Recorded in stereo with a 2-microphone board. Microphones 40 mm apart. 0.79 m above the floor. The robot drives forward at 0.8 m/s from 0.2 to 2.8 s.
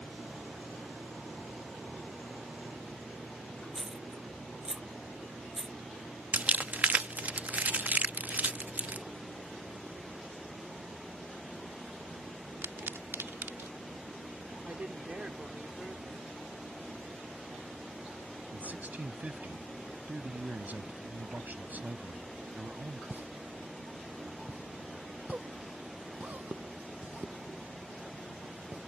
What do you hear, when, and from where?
3.8 s a dropped coin: 10° right (ahead or behind)
6.3 s crumpling: 45° right (ahead or behind)
12.6 s a pop: 85° right
14.7 s a woman speaking: 30° right (ahead or behind)
18.5 s a man speaking: 40° right (ahead or behind)
23.1 s a pop: 35° right (ahead or behind)